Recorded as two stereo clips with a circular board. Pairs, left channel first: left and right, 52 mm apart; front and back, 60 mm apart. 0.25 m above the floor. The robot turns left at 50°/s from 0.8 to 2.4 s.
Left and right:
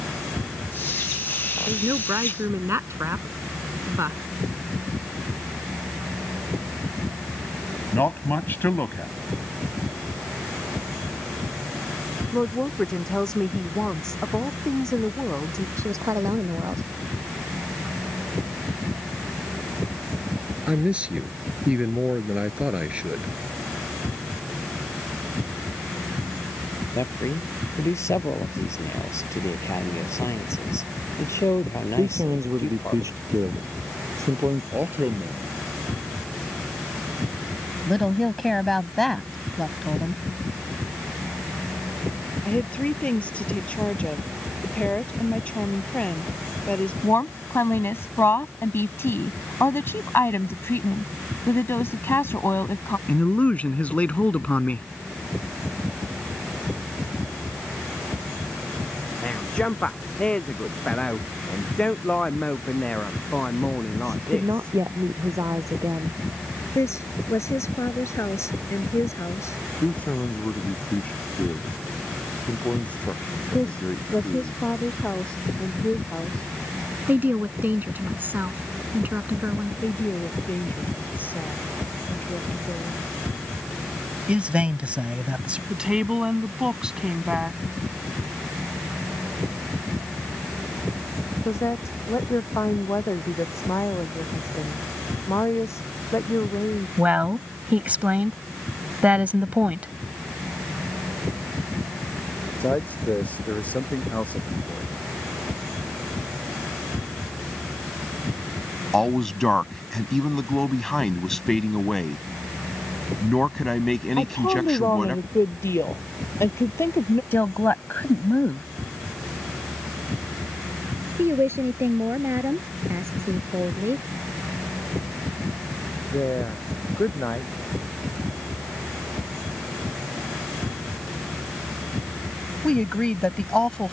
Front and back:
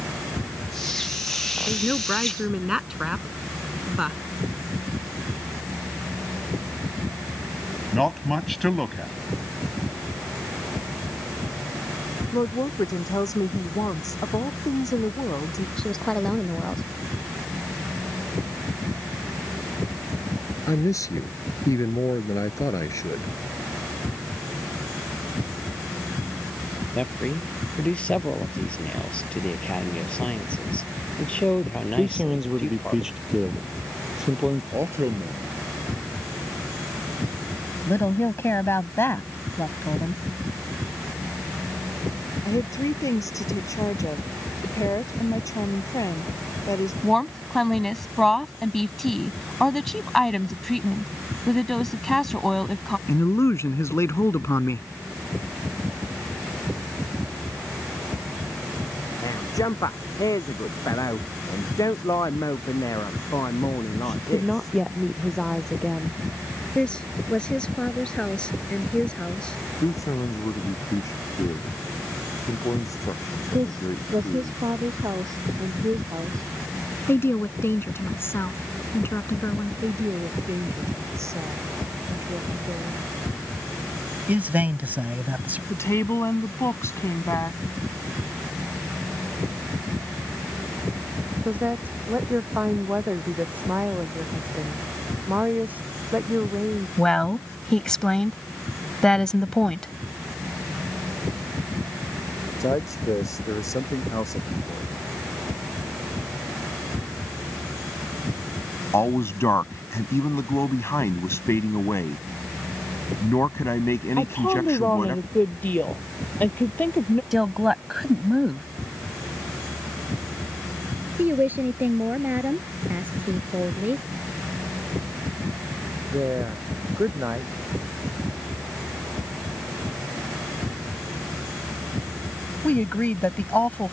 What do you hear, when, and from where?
1.7 s a woman speaking: 65° right; by 4.2 s 105° right
7.9 s a man speaking: 85° left
12.3 s a woman speaking: 15° left
15.8 s a woman speaking: 80° right
20.7 s a man speaking: 25° right
26.9 s a man speaking: 70° left
32.0 s a man speaking: 100° right
34.7 s a man speaking: 135° right
37.9 s a woman speaking: 5° left
42.5 s a woman speaking: 25° left
47.0 s a woman speaking: 85° left
53.1 s a man speaking: 30° left
59.2 s a man speaking: 20° left
64.0 s a woman speaking: 85° right
66.8 s a woman speaking: 75° left
69.8 s a man speaking: 25° left
73.5 s a woman speaking: 160° left
77.1 s a woman speaking: 45° right
79.8 s a woman speaking: 140° left
84.3 s a man speaking: 140° right
85.7 s a woman speaking: 20° right
91.5 s a woman speaking: 120° left
97.0 s a woman speaking: 65° right
102.6 s a man speaking: 30° left
108.9 s a man speaking: 10° left
114.2 s a woman speaking: 60° left
117.3 s a woman speaking: 95° left
121.2 s a woman speaking: 120° right
126.1 s a woman speaking: 130° left
132.6 s a woman speaking: 35° left